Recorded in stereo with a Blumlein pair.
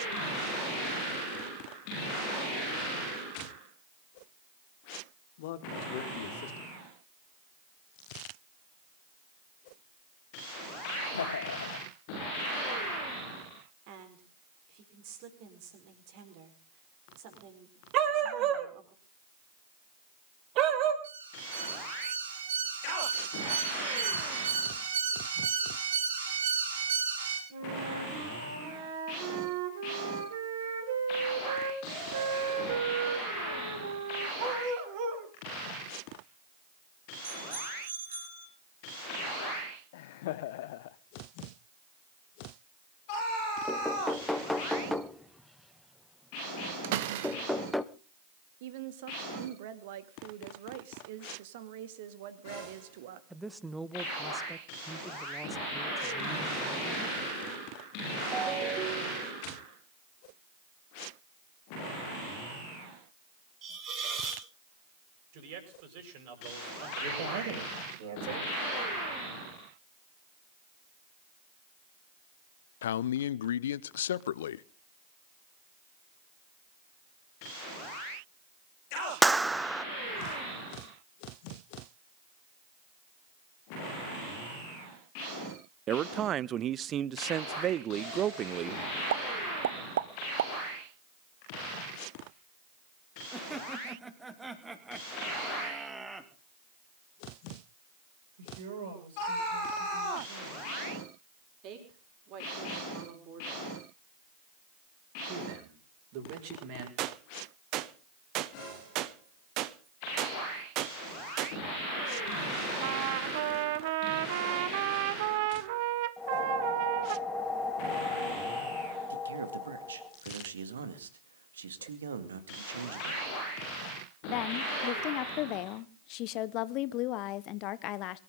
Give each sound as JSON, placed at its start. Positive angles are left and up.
{"t": 5.4, "sound": "a man speaking", "azimuth_deg": 50, "distance_m": 1.8}
{"t": 10.9, "sound": "laughter", "azimuth_deg": 70, "distance_m": 0.9}
{"t": 13.9, "sound": "a woman speaking", "azimuth_deg": -45, "distance_m": 4.5}
{"t": 17.9, "sound": "a dog barking", "azimuth_deg": -40, "distance_m": 3.0}
{"t": 21.0, "sound": "an alarm", "azimuth_deg": -70, "distance_m": 6.5}
{"t": 27.5, "sound": "a flute", "azimuth_deg": -60, "distance_m": 6.0}
{"t": 34.4, "sound": "a dog barking", "azimuth_deg": -45, "distance_m": 4.5}
{"t": 37.2, "sound": "a bicycle bell", "azimuth_deg": -70, "distance_m": 7.5}
{"t": 39.9, "sound": "laughter", "azimuth_deg": 55, "distance_m": 0.7}
{"t": 43.7, "sound": "knocking", "azimuth_deg": 5, "distance_m": 0.9}
{"t": 46.8, "sound": "a door slam", "azimuth_deg": -50, "distance_m": 1.7}
{"t": 48.6, "sound": "a woman speaking", "azimuth_deg": -55, "distance_m": 2.0}
{"t": 53.3, "sound": "a woman speaking", "azimuth_deg": -5, "distance_m": 1.1}
{"t": 58.3, "sound": "a ringtone", "azimuth_deg": -15, "distance_m": 1.4}
{"t": 63.6, "sound": "a hiss", "azimuth_deg": -30, "distance_m": 5.0}
{"t": 65.3, "sound": "a man speaking", "azimuth_deg": -50, "distance_m": 6.0}
{"t": 67.0, "sound": "a man speaking", "azimuth_deg": -60, "distance_m": 6.0}
{"t": 72.8, "sound": "a man speaking", "azimuth_deg": 60, "distance_m": 0.5}
{"t": 79.2, "sound": "a clap", "azimuth_deg": -5, "distance_m": 0.6}
{"t": 85.9, "sound": "a man speaking", "azimuth_deg": -30, "distance_m": 0.6}
{"t": 89.1, "sound": "a pop", "azimuth_deg": -60, "distance_m": 0.8}
{"t": 93.3, "sound": "laughter", "azimuth_deg": -10, "distance_m": 3.0}
{"t": 98.4, "sound": "a woman speaking", "azimuth_deg": -60, "distance_m": 6.5}
{"t": 101.6, "sound": "a woman speaking", "azimuth_deg": -40, "distance_m": 5.5}
{"t": 105.3, "sound": "a man speaking", "azimuth_deg": -45, "distance_m": 5.5}
{"t": 107.0, "sound": "a gunshot", "azimuth_deg": -40, "distance_m": 1.0}
{"t": 112.8, "sound": "a trumpet", "azimuth_deg": -50, "distance_m": 0.8}
{"t": 116.2, "sound": "a whoosh", "azimuth_deg": 10, "distance_m": 5.5}
{"t": 119.1, "sound": "a man speaking", "azimuth_deg": -70, "distance_m": 2.0}
{"t": 124.3, "sound": "a woman speaking", "azimuth_deg": 40, "distance_m": 0.9}